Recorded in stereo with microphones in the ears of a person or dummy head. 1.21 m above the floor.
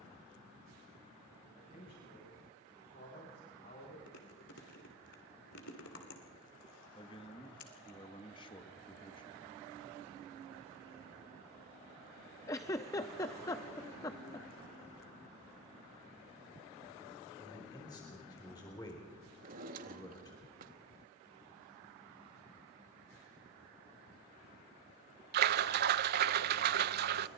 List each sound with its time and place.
1.6 s a man speaking: 40° left (ahead or behind), 7.5 m
4.1 s chewing: 65° left (ahead or behind), 2 m
7.0 s a man speaking: 30° left (ahead or behind), 1.6 m
12.5 s a giggle: 15° left (ahead or behind), 0.6 m
17.4 s a man speaking: 20° left (ahead or behind), 3.5 m
19.4 s a drawer: 45° right (ahead or behind), 1.1 m
25.3 s a splash: 55° right (ahead or behind), 0.5 m